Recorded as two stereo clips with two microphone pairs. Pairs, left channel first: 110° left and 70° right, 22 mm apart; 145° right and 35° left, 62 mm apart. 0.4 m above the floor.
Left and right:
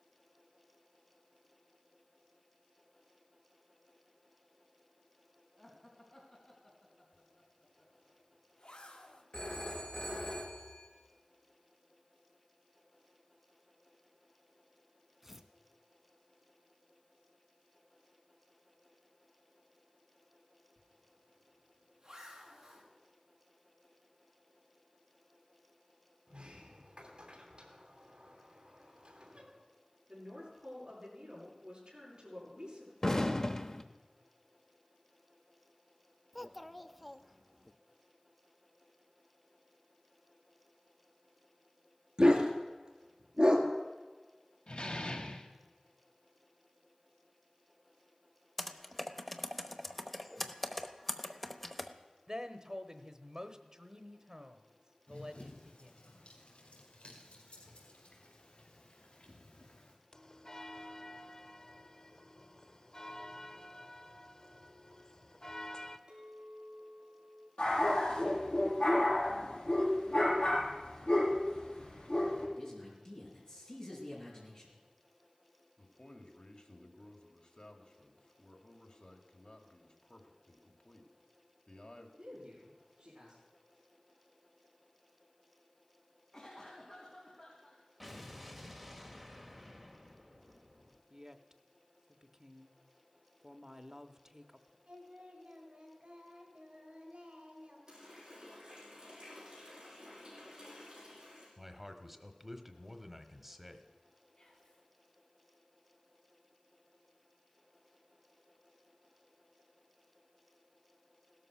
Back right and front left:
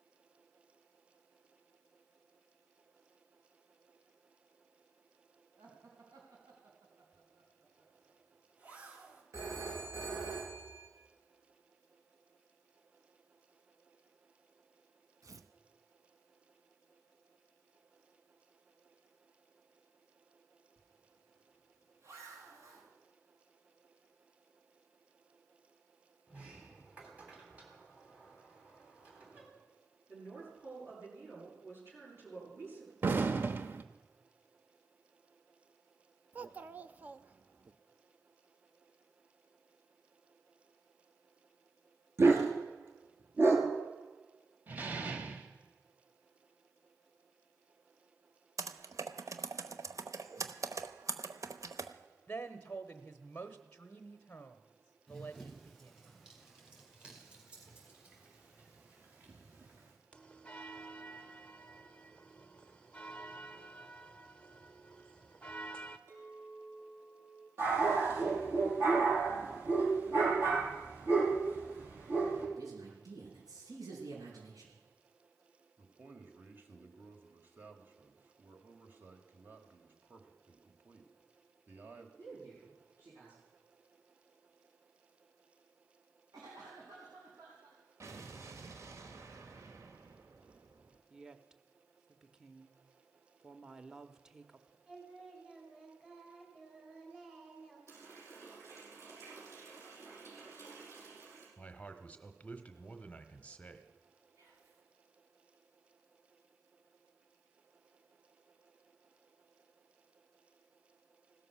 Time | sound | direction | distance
5.6 | laughter | 45° left | 3 m
7.1 | a zipper | 100° left | 2 m
9.3 | a phone ringing | 65° left | 4.5 m
15.2 | tearing paper | 5° left | 0.9 m
20.8 | a zipper | 5° right | 3.5 m
26.3 | a sliding door | 35° right | 3 m
30.1 | a woman speaking | 20° right | 8 m
33.0 | an explosion | 65° left | 0.8 m
36.3 | a child speaking | 15° left | 0.6 m
42.2 | a dog barking | 15° right | 2.5 m
44.7 | a door slam | 95° left | 1.6 m
48.6 | typing on a keyboard | 25° left | 0.9 m
52.3 | a woman speaking | 95° right | 0.9 m
55.1 | running footsteps | 125° left | 4.5 m
60.1 | a bell | 150° left | 0.8 m
66.1 | a clink | 15° right | 8.5 m
67.6 | a dog barking | 80° left | 5.5 m
72.6 | a man speaking | 55° left | 6 m
75.8 | a man speaking | 90° left | 2 m
82.2 | a man speaking | 15° right | 5 m
86.3 | a cough | 45° left | 3.5 m
88.0 | an explosion | 20° left | 1.6 m
91.1 | a woman speaking | 40° right | 0.8 m
94.9 | singing | 45° right | 4 m
97.9 | a running tap | 10° right | 9.5 m
101.6 | a man speaking | 135° right | 1.1 m
104.3 | whispering | 65° left | 8 m